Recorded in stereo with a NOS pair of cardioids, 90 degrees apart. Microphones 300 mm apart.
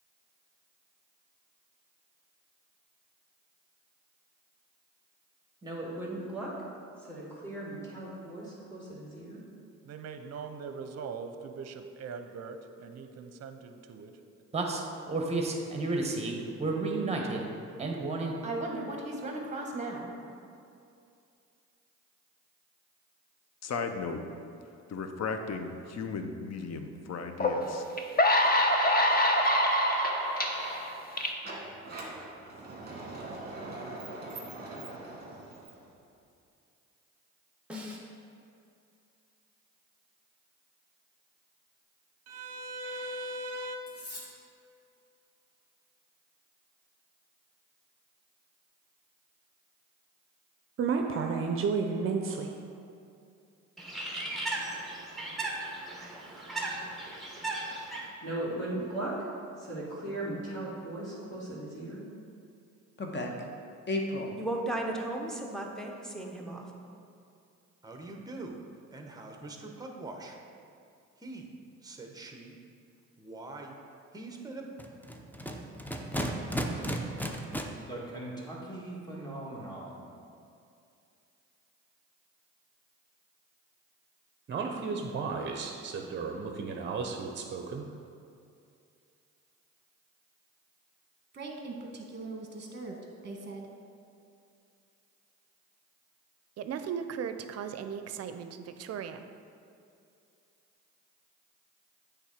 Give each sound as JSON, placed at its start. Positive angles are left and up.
{"t": 5.6, "sound": "a woman speaking", "azimuth_deg": -15, "distance_m": 1.6}
{"t": 9.8, "sound": "a man speaking", "azimuth_deg": -60, "distance_m": 0.7}
{"t": 14.5, "sound": "a man speaking", "azimuth_deg": -20, "distance_m": 1.2}
{"t": 18.4, "sound": "a woman speaking", "azimuth_deg": -25, "distance_m": 1.4}
{"t": 23.6, "sound": "a man speaking", "azimuth_deg": 55, "distance_m": 0.7}
{"t": 27.4, "sound": "a scream", "azimuth_deg": 30, "distance_m": 1.0}
{"t": 31.4, "sound": "a sliding door", "azimuth_deg": -30, "distance_m": 1.7}
{"t": 37.7, "sound": "a snare drum", "azimuth_deg": -5, "distance_m": 1.1}
{"t": 42.3, "sound": "a violin", "azimuth_deg": -55, "distance_m": 0.7}
{"t": 43.9, "sound": "cutlery clinking", "azimuth_deg": 55, "distance_m": 1.9}
{"t": 50.8, "sound": "a woman speaking", "azimuth_deg": -45, "distance_m": 0.5}
{"t": 53.8, "sound": "a bird", "azimuth_deg": 0, "distance_m": 1.3}
{"t": 58.2, "sound": "a woman speaking", "azimuth_deg": 50, "distance_m": 2.5}
{"t": 63.0, "sound": "a woman speaking", "azimuth_deg": 35, "distance_m": 1.1}
{"t": 64.4, "sound": "a woman speaking", "azimuth_deg": 0, "distance_m": 0.9}
{"t": 67.8, "sound": "a man speaking", "azimuth_deg": -10, "distance_m": 1.0}
{"t": 74.8, "sound": "a rattle", "azimuth_deg": 5, "distance_m": 0.5}
{"t": 77.9, "sound": "a man speaking", "azimuth_deg": 15, "distance_m": 1.7}
{"t": 84.5, "sound": "a man speaking", "azimuth_deg": -40, "distance_m": 0.7}
{"t": 91.3, "sound": "a woman speaking", "azimuth_deg": -35, "distance_m": 1.4}
{"t": 96.6, "sound": "a woman speaking", "azimuth_deg": -55, "distance_m": 0.5}